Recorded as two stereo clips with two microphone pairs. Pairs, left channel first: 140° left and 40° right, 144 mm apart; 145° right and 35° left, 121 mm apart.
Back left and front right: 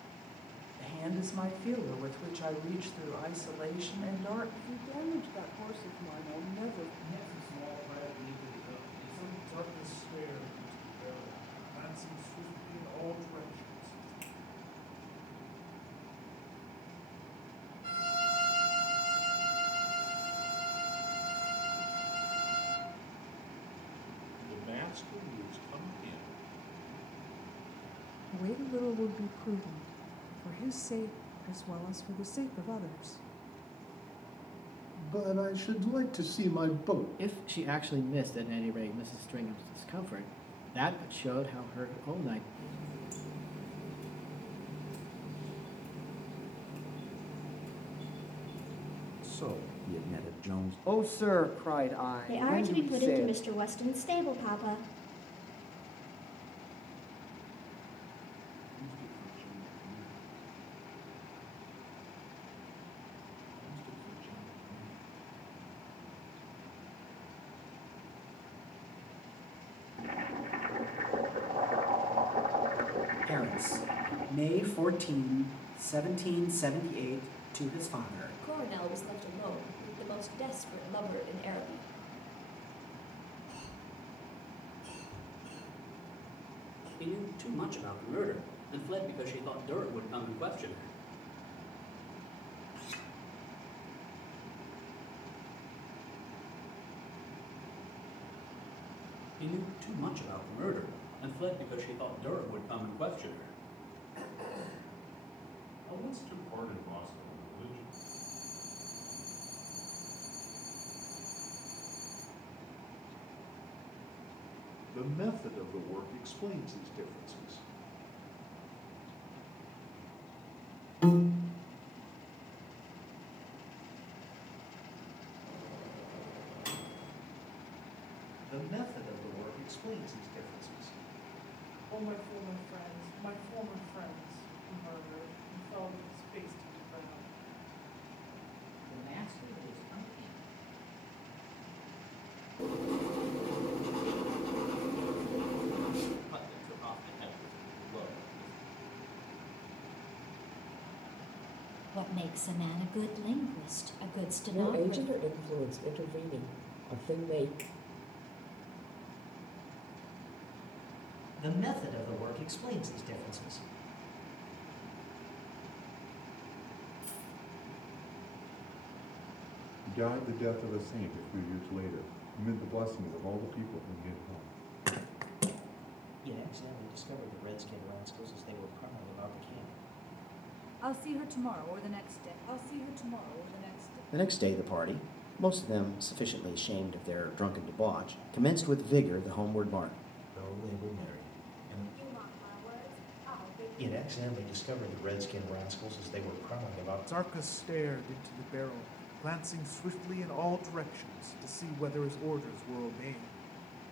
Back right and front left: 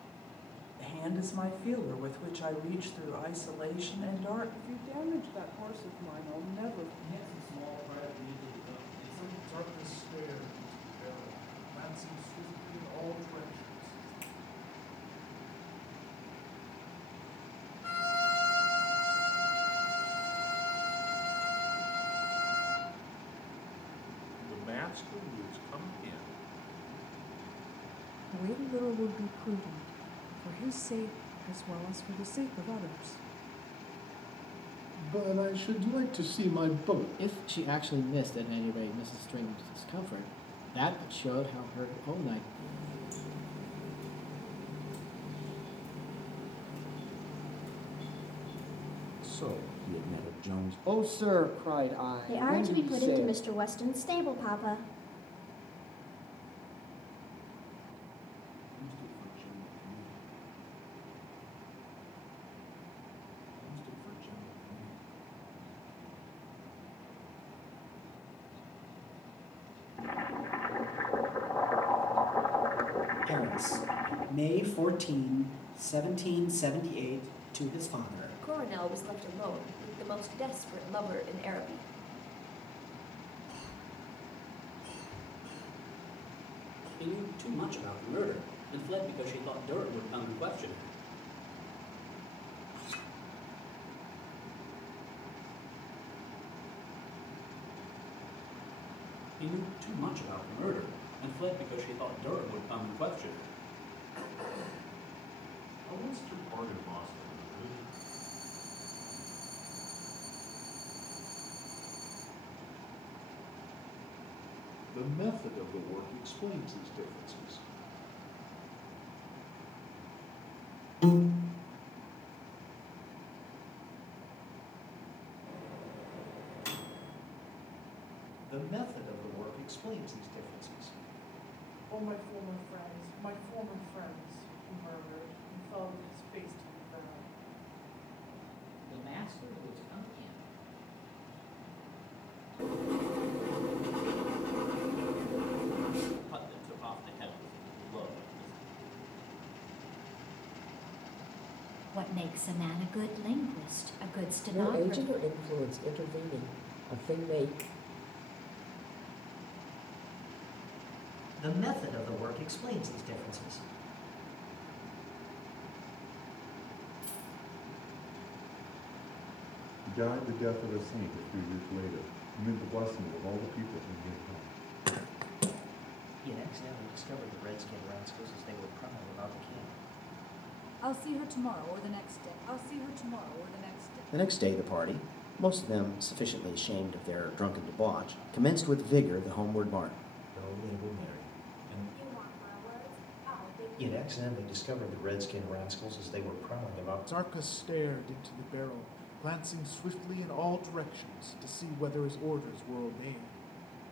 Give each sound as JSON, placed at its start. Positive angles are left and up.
{"t": 0.8, "sound": "a woman speaking", "azimuth_deg": -125, "distance_m": 1.6}
{"t": 4.5, "sound": "a woman speaking", "azimuth_deg": 90, "distance_m": 1.2}
{"t": 7.0, "sound": "a man speaking", "azimuth_deg": -170, "distance_m": 4.0}
{"t": 9.5, "sound": "a man speaking", "azimuth_deg": 170, "distance_m": 3.0}
{"t": 14.2, "sound": "a finger snap", "azimuth_deg": 175, "distance_m": 2.5}
{"t": 17.8, "sound": "a violin", "azimuth_deg": 145, "distance_m": 1.2}
{"t": 24.4, "sound": "a man speaking", "azimuth_deg": -70, "distance_m": 1.0}
{"t": 28.3, "sound": "a woman speaking", "azimuth_deg": 85, "distance_m": 0.6}
{"t": 35.0, "sound": "a man speaking", "azimuth_deg": 75, "distance_m": 1.0}
{"t": 37.2, "sound": "a man speaking", "azimuth_deg": -115, "distance_m": 0.8}
{"t": 42.5, "sound": "a running tap", "azimuth_deg": 180, "distance_m": 4.5}
{"t": 49.2, "sound": "a man speaking", "azimuth_deg": 30, "distance_m": 0.7}
{"t": 50.9, "sound": "a man speaking", "azimuth_deg": 65, "distance_m": 0.6}
{"t": 52.3, "sound": "a woman speaking", "azimuth_deg": 165, "distance_m": 1.0}
{"t": 58.6, "sound": "a man speaking", "azimuth_deg": -175, "distance_m": 3.5}
{"t": 63.5, "sound": "a man speaking", "azimuth_deg": 150, "distance_m": 2.5}
{"t": 70.0, "sound": "boiling", "azimuth_deg": -75, "distance_m": 1.0}
{"t": 73.3, "sound": "a man speaking", "azimuth_deg": -145, "distance_m": 1.3}
{"t": 78.4, "sound": "a woman speaking", "azimuth_deg": 110, "distance_m": 1.3}
{"t": 83.5, "sound": "a cough", "azimuth_deg": 175, "distance_m": 2.5}
{"t": 87.0, "sound": "a man speaking", "azimuth_deg": -160, "distance_m": 2.0}
{"t": 92.8, "sound": "a clink", "azimuth_deg": 175, "distance_m": 2.0}
{"t": 99.4, "sound": "a man speaking", "azimuth_deg": -175, "distance_m": 3.5}
{"t": 104.2, "sound": "throat clearing", "azimuth_deg": 140, "distance_m": 3.5}
{"t": 105.9, "sound": "a man speaking", "azimuth_deg": 175, "distance_m": 3.5}
{"t": 107.9, "sound": "a bell", "azimuth_deg": 180, "distance_m": 1.6}
{"t": 114.9, "sound": "a man speaking", "azimuth_deg": -140, "distance_m": 1.0}
{"t": 121.0, "sound": "a piano", "azimuth_deg": -145, "distance_m": 0.7}
{"t": 125.5, "sound": "a microwave", "azimuth_deg": 150, "distance_m": 4.0}
{"t": 128.5, "sound": "a man speaking", "azimuth_deg": 180, "distance_m": 4.0}
{"t": 131.9, "sound": "a woman speaking", "azimuth_deg": 170, "distance_m": 4.5}
{"t": 138.8, "sound": "a man speaking", "azimuth_deg": 165, "distance_m": 3.0}
{"t": 142.6, "sound": "writing", "azimuth_deg": 110, "distance_m": 1.8}
{"t": 146.3, "sound": "a man speaking", "azimuth_deg": 145, "distance_m": 4.0}
{"t": 151.9, "sound": "a woman speaking", "azimuth_deg": 110, "distance_m": 1.2}
{"t": 154.5, "sound": "a woman speaking", "azimuth_deg": 0, "distance_m": 0.7}
{"t": 157.6, "sound": "a finger snap", "azimuth_deg": 155, "distance_m": 2.5}
{"t": 161.4, "sound": "a man speaking", "azimuth_deg": 140, "distance_m": 4.0}
{"t": 167.0, "sound": "a dropped coin", "azimuth_deg": 175, "distance_m": 3.5}
{"t": 169.8, "sound": "a man speaking", "azimuth_deg": 160, "distance_m": 2.5}
{"t": 174.9, "sound": "a thud", "azimuth_deg": 15, "distance_m": 0.8}
{"t": 176.2, "sound": "a man speaking", "azimuth_deg": -40, "distance_m": 1.0}
{"t": 180.8, "sound": "a woman speaking", "azimuth_deg": -120, "distance_m": 0.8}
{"t": 182.4, "sound": "a woman speaking", "azimuth_deg": 120, "distance_m": 1.4}
{"t": 184.1, "sound": "a man speaking", "azimuth_deg": -175, "distance_m": 0.7}
{"t": 190.3, "sound": "a man speaking", "azimuth_deg": 80, "distance_m": 2.0}
{"t": 191.9, "sound": "a woman speaking", "azimuth_deg": 180, "distance_m": 3.0}
{"t": 193.8, "sound": "a man speaking", "azimuth_deg": 175, "distance_m": 3.0}
{"t": 197.1, "sound": "a man speaking", "azimuth_deg": -160, "distance_m": 0.6}